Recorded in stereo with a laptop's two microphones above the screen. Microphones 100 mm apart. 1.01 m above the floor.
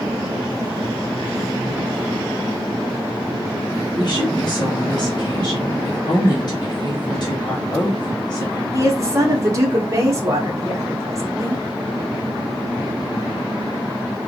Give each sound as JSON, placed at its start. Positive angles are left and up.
{"t": 4.0, "sound": "a woman speaking", "side_deg": 45, "distance_m": 1.4}
{"t": 8.7, "sound": "a woman speaking", "side_deg": -30, "distance_m": 1.1}